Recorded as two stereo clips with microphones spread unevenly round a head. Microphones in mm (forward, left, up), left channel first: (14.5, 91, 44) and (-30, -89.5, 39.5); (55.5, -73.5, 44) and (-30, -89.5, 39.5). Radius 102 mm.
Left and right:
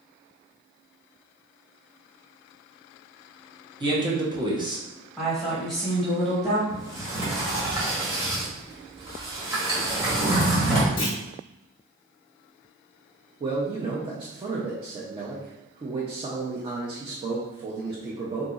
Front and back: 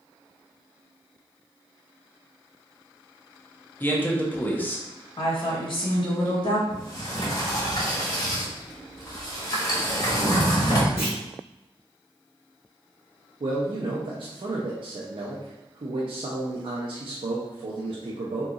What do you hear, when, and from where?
3.8 s a man speaking: 55° right, 1.0 m
5.2 s a woman speaking: 15° right, 1.6 m
6.7 s a sliding door: 25° right, 1.2 m
11.0 s a clunk: 125° left, 0.6 m
13.4 s a man speaking: 165° right, 0.6 m